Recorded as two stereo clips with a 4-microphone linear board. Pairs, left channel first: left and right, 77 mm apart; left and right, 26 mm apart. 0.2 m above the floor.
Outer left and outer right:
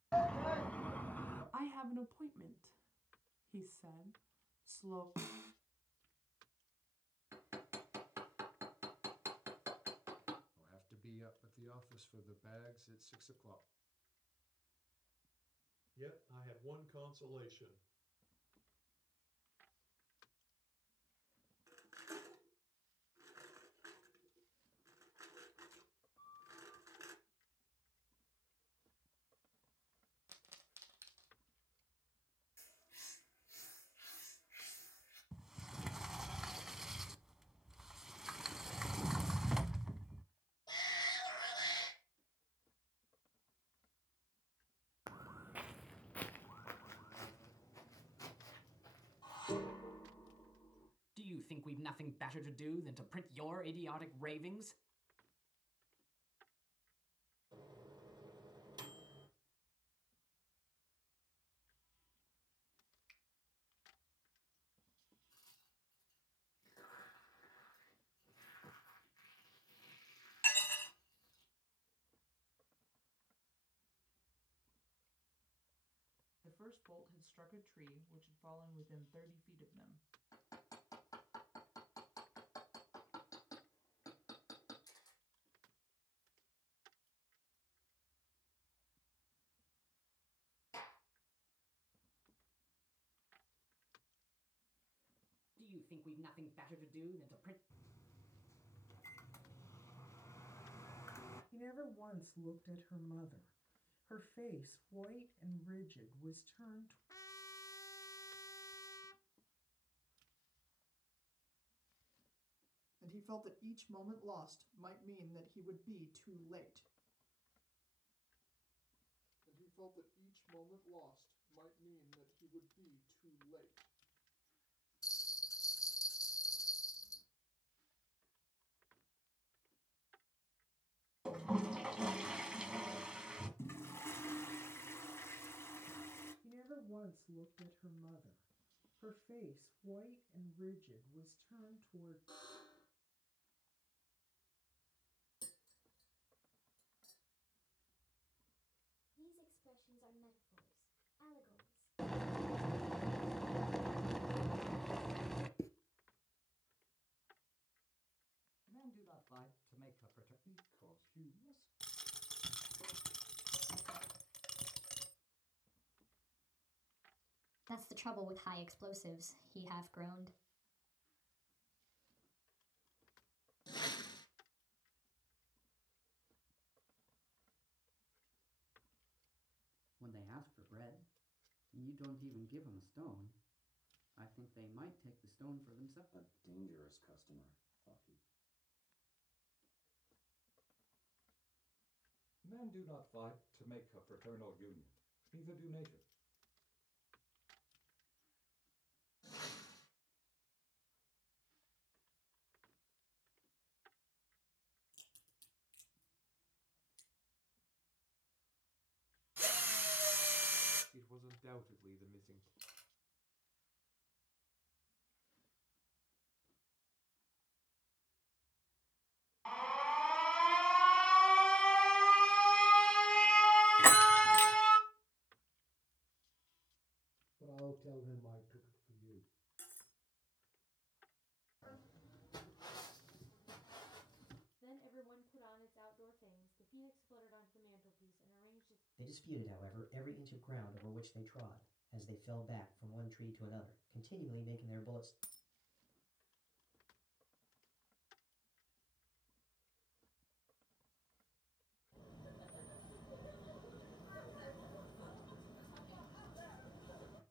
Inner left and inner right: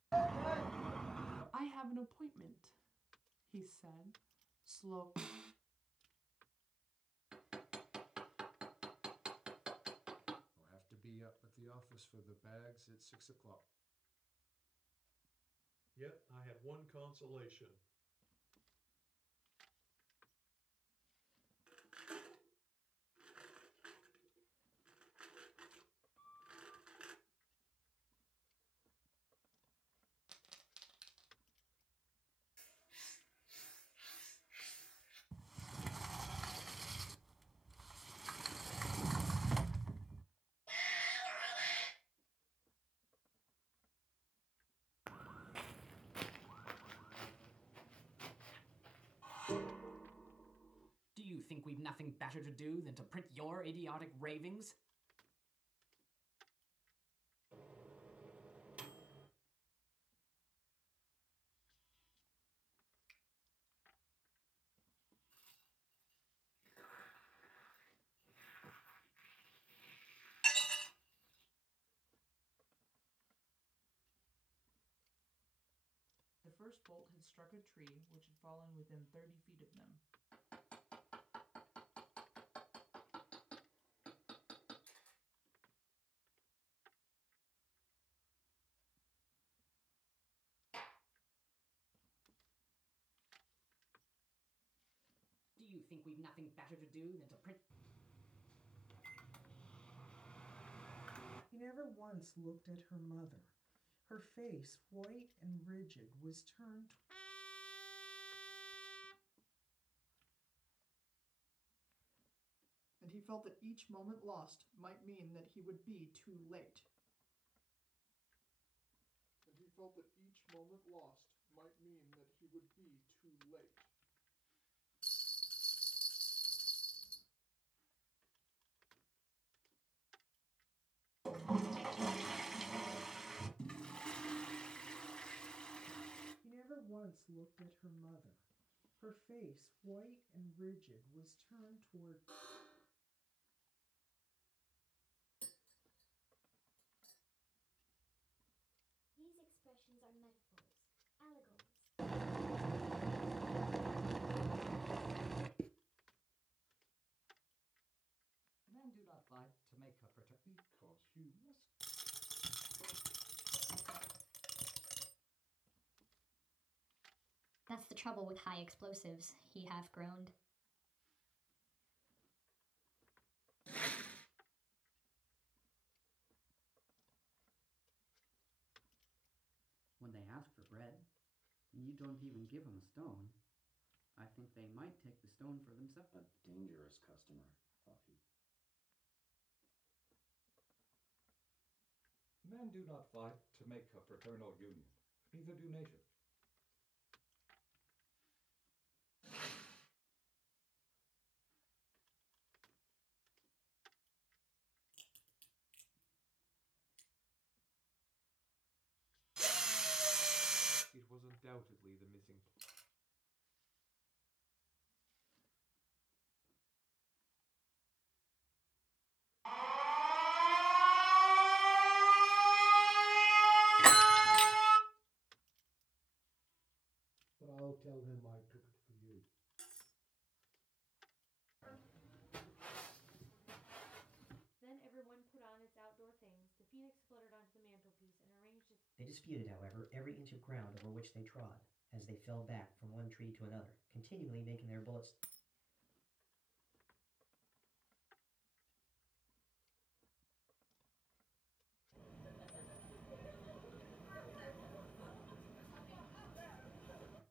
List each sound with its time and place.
0.1 s a shout: 10° left (ahead or behind), 1.3 m; by 1.4 s 25° left (ahead or behind), 2 m
1.5 s a woman speaking: 30° right (ahead or behind), 1.5 m
5.2 s a snare drum: 35° right (ahead or behind), 1.1 m
7.3 s hammering: 35° right (ahead or behind), 3 m
10.6 s a man speaking: 5° right (ahead or behind), 1.8 m
16.0 s a man speaking: 65° right (ahead or behind), 3.5 m
21.7 s cutlery clinking: 40° right (ahead or behind), 1.2 m
26.2 s a flute: 70° left (ahead or behind), 3.5 m
30.3 s a pop: 35° right (ahead or behind), 2.0 m
32.6 s a bird: 40° left (ahead or behind), 4 m
35.3 s a sliding door: 5° right (ahead or behind), 0.6 m
40.7 s a shout: 70° left (ahead or behind), 4.5 m
45.1 s footsteps: 55° right (ahead or behind), 0.7 m; by 49.5 s 50° left (ahead or behind), 4 m
49.2 s dishes clattering: 75° left (ahead or behind), 5 m
51.2 s a man speaking: 5° left (ahead or behind), 1.1 m
57.5 s a microwave: 70° right (ahead or behind), 3 m
63.1 s a finger snap: 5° right (ahead or behind), 1.9 m
65.3 s a crack: 55° left (ahead or behind), 4 m
70.4 s dishes clattering: 30° left (ahead or behind), 1.0 m
76.4 s a woman speaking: 15° right (ahead or behind), 1.8 m
80.3 s hammering: 50° left (ahead or behind), 5.5 m
84.8 s a camera shutter: 60° left (ahead or behind), 4.5 m
90.7 s a gunshot: 45° left (ahead or behind), 4 m
95.6 s a man speaking: 25° right (ahead or behind), 2 m
97.7 s a microwave: 40° left (ahead or behind), 1.3 m
101.5 s a woman speaking: 25° left (ahead or behind), 1.6 m
107.1 s a trumpet: 50° left (ahead or behind), 0.5 m
113.0 s a woman speaking: 50° right (ahead or behind), 2.5 m
119.5 s a woman speaking: 65° left (ahead or behind), 5.5 m
125.0 s a bell: 55° left (ahead or behind), 1.5 m
131.2 s a toilet flushing: 10° right (ahead or behind), 1.5 m
133.6 s a toilet flushing: 35° left (ahead or behind), 1.3 m
136.4 s a woman speaking: 30° right (ahead or behind), 2 m
142.3 s a buzzer: 75° left (ahead or behind), 3.5 m
145.4 s tapping: 70° left (ahead or behind), 4.5 m
149.2 s a woman speaking: 45° left (ahead or behind), 6 m
152.0 s boiling: 5° left (ahead or behind), 0.7 m
155.6 s a zipper: 45° left (ahead or behind), 0.8 m
158.7 s a man speaking: 25° left (ahead or behind), 2 m
160.4 s a man speaking: 45° left (ahead or behind), 5.5 m
161.8 s a dropped coin: 10° left (ahead or behind), 0.8 m
167.7 s a woman speaking: 45° right (ahead or behind), 1.4 m
173.7 s a whoosh: 75° left (ahead or behind), 0.9 m
180.0 s a man speaking: 60° right (ahead or behind), 3 m
186.1 s a man speaking: 50° left (ahead or behind), 5 m
192.4 s a man speaking: 45° left (ahead or behind), 4 m
199.2 s a whoosh: 55° left (ahead or behind), 3 m
204.9 s a crack: 60° left (ahead or behind), 4.5 m
209.4 s a drill: 25° right (ahead or behind), 1.5 m
210.9 s a man speaking: 50° right (ahead or behind), 1.7 m
212.6 s a camera shutter: 15° right (ahead or behind), 2 m
219.4 s an alarm: 10° left (ahead or behind), 1.1 m
223.8 s a bell: 30° left (ahead or behind), 1.1 m
227.4 s a man speaking: 40° left (ahead or behind), 4.5 m
229.6 s cutlery clinking: 30° left (ahead or behind), 1.4 m
231.6 s footsteps: 60° left (ahead or behind), 2.5 m; by 234.4 s 70° left (ahead or behind), 5.5 m
234.6 s a woman speaking: 65° left (ahead or behind), 4.5 m
239.0 s a man speaking: 70° left (ahead or behind), 4.5 m
245.2 s a dropped coin: 75° left (ahead or behind), 0.5 m
251.9 s laughter: 75° left (ahead or behind), 5 m